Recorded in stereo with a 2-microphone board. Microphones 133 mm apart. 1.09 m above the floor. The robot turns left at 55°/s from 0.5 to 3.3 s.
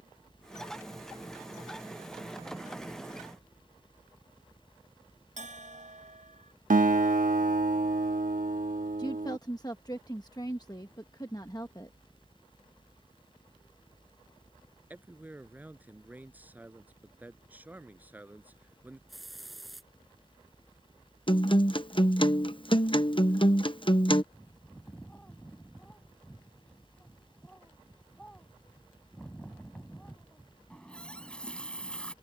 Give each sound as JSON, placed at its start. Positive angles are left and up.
{"t": 5.4, "sound": "a bell", "side_deg": -60}
{"t": 6.7, "sound": "a guitar", "side_deg": -75}
{"t": 9.0, "sound": "a woman speaking", "side_deg": 25}
{"t": 14.9, "sound": "a man speaking", "side_deg": -10}
{"t": 19.1, "sound": "a hiss", "side_deg": 0}
{"t": 21.3, "sound": "a guitar", "side_deg": 35}
{"t": 24.3, "sound": "a bird", "side_deg": 10}
{"t": 30.7, "sound": "a running tap", "side_deg": 10}